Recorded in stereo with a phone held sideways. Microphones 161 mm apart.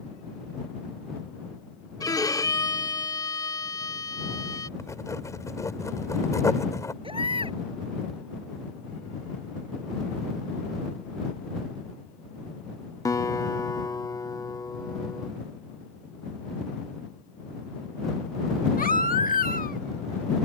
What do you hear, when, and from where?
2.0 s a violin: 25° left (ahead or behind)
4.8 s writing: 20° left (ahead or behind)
7.0 s a baby crying: 35° right (ahead or behind)
13.1 s a guitar: 20° left (ahead or behind)
18.8 s a baby crying: 60° left (ahead or behind)